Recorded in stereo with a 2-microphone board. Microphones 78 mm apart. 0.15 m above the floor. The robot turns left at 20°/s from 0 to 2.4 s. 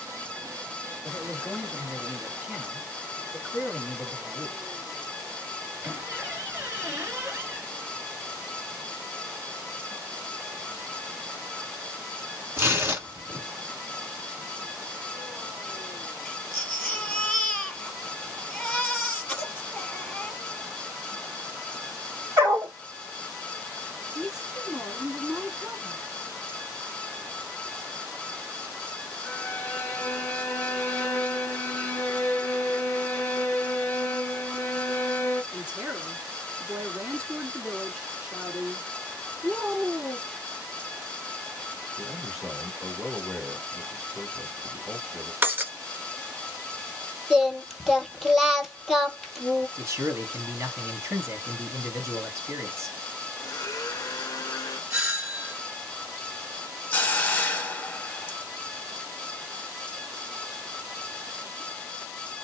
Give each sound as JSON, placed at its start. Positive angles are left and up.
{"t": 1.0, "sound": "a man speaking", "side_deg": 5, "distance_m": 1.8}
{"t": 5.8, "sound": "a squeak", "side_deg": -30, "distance_m": 1.5}
{"t": 12.6, "sound": "tearing paper", "side_deg": -30, "distance_m": 1.2}
{"t": 16.2, "sound": "a baby crying", "side_deg": 15, "distance_m": 1.5}
{"t": 22.4, "sound": "a dog barking", "side_deg": -35, "distance_m": 1.0}
{"t": 24.1, "sound": "a woman speaking", "side_deg": -10, "distance_m": 1.2}
{"t": 29.2, "sound": "a violin", "side_deg": 20, "distance_m": 1.5}
{"t": 35.5, "sound": "a woman speaking", "side_deg": -10, "distance_m": 1.9}
{"t": 42.0, "sound": "a man speaking", "side_deg": 0, "distance_m": 1.6}
{"t": 45.4, "sound": "breaking glass", "side_deg": -25, "distance_m": 0.6}
{"t": 47.3, "sound": "singing", "side_deg": 5, "distance_m": 1.1}
{"t": 49.8, "sound": "a man speaking", "side_deg": -40, "distance_m": 1.9}
{"t": 53.4, "sound": "a blender", "side_deg": 50, "distance_m": 0.5}
{"t": 54.9, "sound": "a doorbell", "side_deg": -25, "distance_m": 1.7}
{"t": 56.9, "sound": "a hiss", "side_deg": 20, "distance_m": 0.9}